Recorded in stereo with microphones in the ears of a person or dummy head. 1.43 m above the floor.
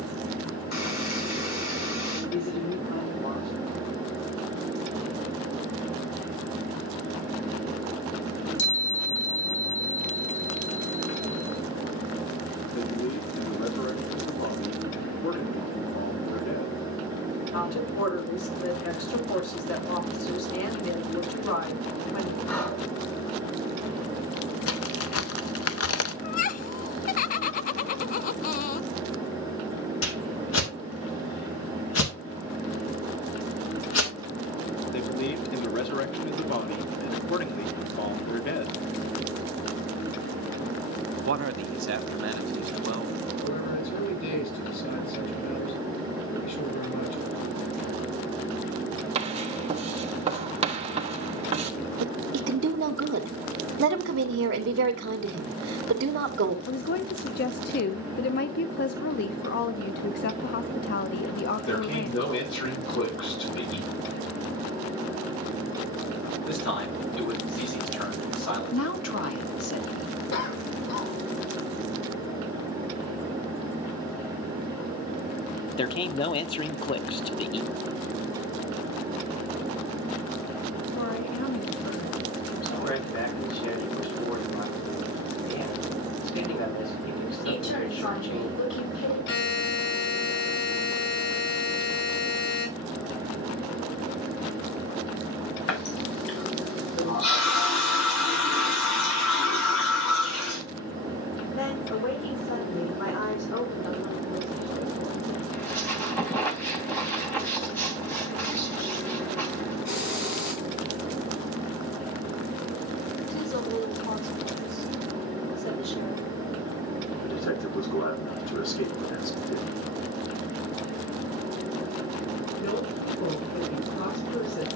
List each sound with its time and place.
0.7 s a buzzer: 55° left (ahead or behind), 4.5 m
2.3 s a man speaking: 50° left (ahead or behind), 3 m
8.3 s a chime: 60° left (ahead or behind), 3 m
12.7 s a man speaking: 80° left, 2.5 m
17.5 s a woman speaking: 85° left, 6 m
22.5 s breathing: 10° left (ahead or behind), 5 m
24.7 s a crack: 80° left, 0.9 m
26.2 s laughter: 50° left (ahead or behind), 0.6 m
30.0 s a whoosh: 75° left (ahead or behind), 2.5 m
34.9 s a man speaking: 60° left (ahead or behind), 1.3 m
41.2 s a man speaking: 85° right, 1.1 m
43.4 s a man speaking: 55° left (ahead or behind), 6 m
49.1 s writing: 35° right (ahead or behind), 1.1 m
52.0 s a woman speaking: 60° right (ahead or behind), 1.7 m
56.7 s a woman speaking: 60° left (ahead or behind), 0.7 m
61.6 s a man speaking: 80° left, 7 m
66.5 s a man speaking: 75° left (ahead or behind), 5.5 m
68.7 s a woman speaking: 85° left, 2 m
70.3 s a cough: 70° left (ahead or behind), 5.5 m
75.8 s a man speaking: 30° left (ahead or behind), 0.7 m
81.0 s a woman speaking: 85° left, 3.5 m
82.5 s a man speaking: 80° left, 8 m
87.4 s a woman speaking: 70° left (ahead or behind), 6.5 m
89.3 s a buzzer: 65° left (ahead or behind), 7 m
95.7 s a running tap: 80° left, 5 m
101.5 s a woman speaking: 80° left, 4.5 m
105.5 s a squeak: 10° left (ahead or behind), 3 m
109.8 s a hiss: 60° left (ahead or behind), 3 m
113.3 s a woman speaking: 35° left (ahead or behind), 3 m
117.2 s a man speaking: 85° left, 8.5 m
122.6 s a woman speaking: 55° left (ahead or behind), 5 m